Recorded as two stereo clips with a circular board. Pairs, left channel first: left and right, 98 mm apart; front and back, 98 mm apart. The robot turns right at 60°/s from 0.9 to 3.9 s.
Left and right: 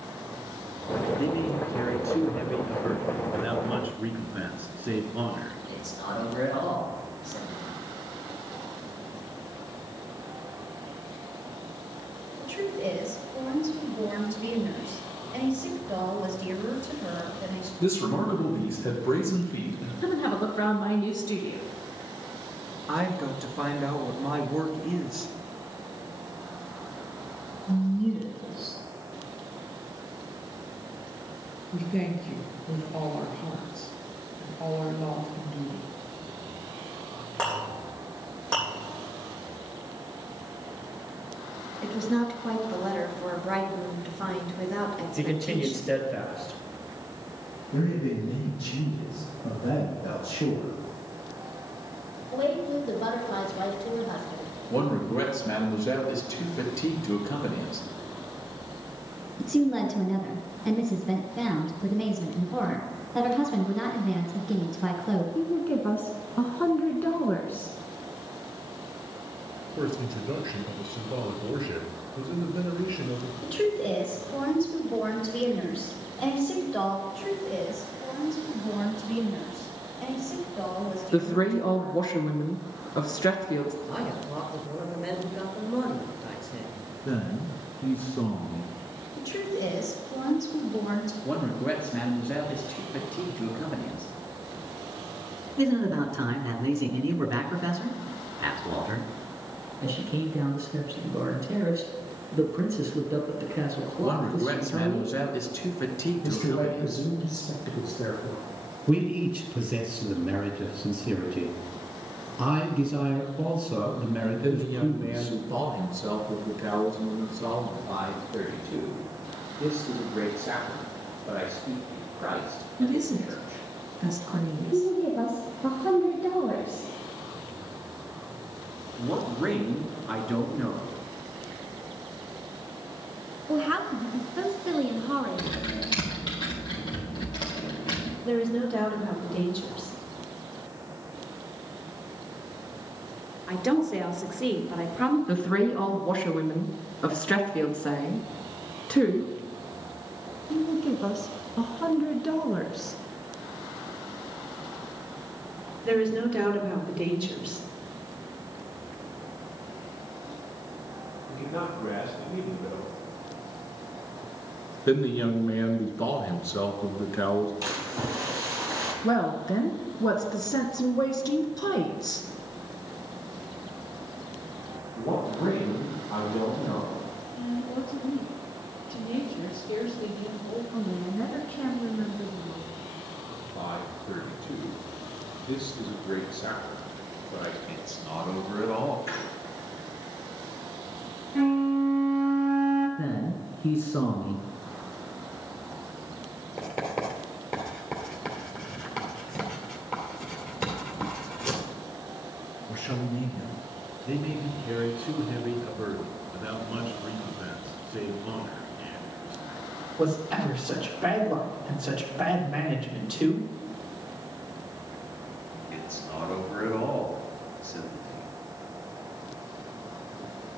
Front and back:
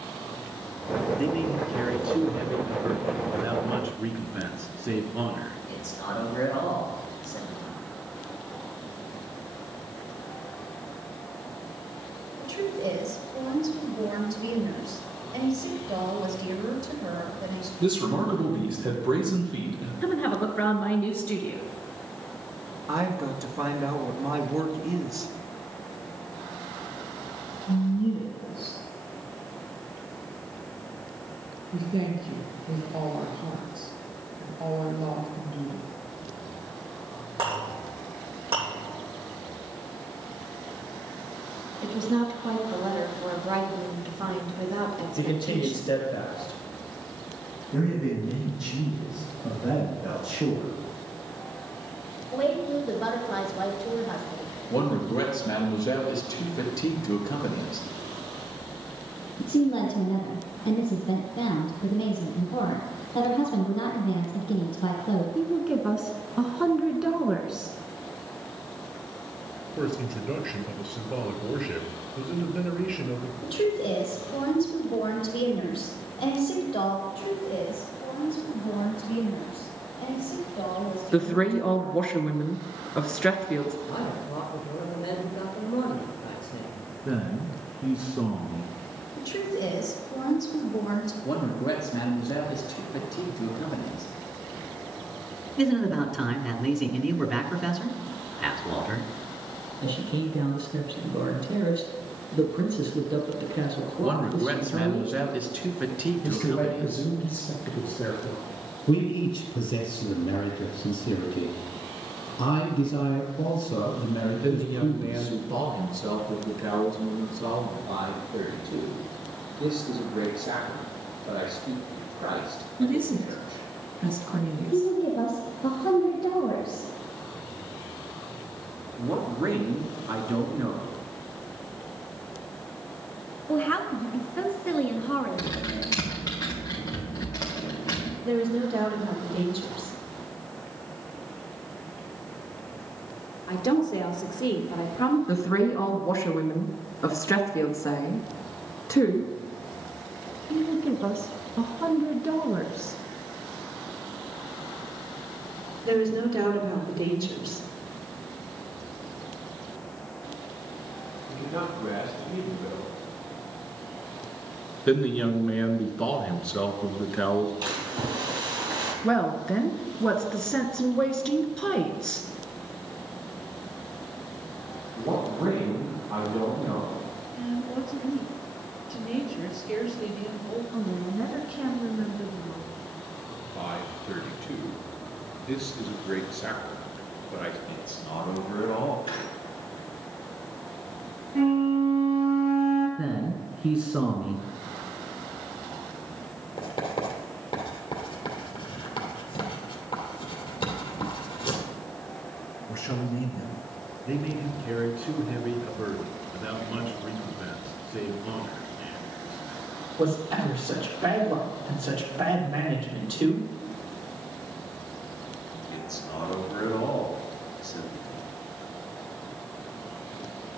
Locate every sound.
1.2 s a man speaking: 55° left, 1.3 m; by 5.6 s 140° right, 1.3 m
5.7 s a man speaking: 60° left, 4.5 m
12.4 s a woman speaking: 155° right, 3 m
17.8 s a man speaking: 150° left, 3 m
20.0 s a woman speaking: 65° left, 2.5 m
22.9 s a man speaking: 175° right, 1.4 m
27.7 s a woman speaking: straight ahead, 3.5 m
31.7 s a woman speaking: 170° left, 2.0 m
37.4 s a clink: 170° left, 3.5 m
41.8 s a woman speaking: 175° right, 2.0 m
45.2 s a man speaking: 5° left, 2.5 m
47.7 s a man speaking: 100° left, 4.5 m
52.3 s a woman speaking: 90° left, 4.5 m
54.7 s a man speaking: 40° left, 2.5 m
59.4 s a woman speaking: straight ahead, 3 m
65.3 s a woman speaking: 110° left, 1.1 m
69.8 s a man speaking: 120° right, 1.4 m
73.4 s a woman speaking: 15° left, 3.5 m
77.1 s a woman speaking: straight ahead, 2.5 m
81.1 s a woman speaking: 80° left, 1.5 m
83.8 s a man speaking: straight ahead, 2 m
87.0 s a man speaking: 125° left, 1.3 m
89.2 s a woman speaking: 45° left, 3.5 m
91.2 s a man speaking: 20° left, 2 m
95.6 s a man speaking: 105° right, 1.2 m
99.8 s a man speaking: 150° right, 3 m
104.0 s a man speaking: 115° left, 1.6 m
106.2 s a man speaking: 65° left, 2 m
108.9 s a man speaking: 10° right, 2.5 m
114.4 s a man speaking: 145° right, 2.5 m
117.9 s a man speaking: 155° right, 5 m
122.8 s a woman speaking: 125° right, 2 m
124.7 s a woman speaking: 35° left, 3 m
129.0 s a man speaking: 170° right, 1.9 m
133.5 s a woman speaking: 35° right, 1.1 m
135.4 s typing on a keyboard: 55° left, 3 m
138.2 s a woman speaking: 165° left, 3.5 m
143.5 s a woman speaking: 5° right, 1.7 m
145.3 s a woman speaking: 20° left, 1.3 m
150.5 s a woman speaking: 175° left, 1.2 m
155.8 s a woman speaking: 165° right, 3 m
161.3 s a man speaking: 145° left, 4.5 m
164.9 s a man speaking: 70° left, 1.3 m
167.6 s a splash: 145° right, 2.5 m
169.0 s a woman speaking: 80° left, 1.5 m
174.9 s a man speaking: 130° left, 4.5 m
177.3 s a woman speaking: 95° left, 2.5 m
180.7 s a woman speaking: 130° left, 1.4 m
183.6 s a man speaking: 85° left, 2.5 m
187.7 s a man speaking: 5° left, 3 m
189.1 s a squeak: 30° left, 3.5 m
191.3 s a flute: 170° right, 1.6 m
193.0 s a man speaking: 120° left, 1.2 m
196.6 s writing: 10° left, 2.5 m
202.7 s a man speaking: 35° left, 1.6 m
204.1 s a man speaking: 135° right, 1.7 m
210.0 s a man speaking: 170° right, 3.5 m
215.7 s a man speaking: 25° left, 2.5 m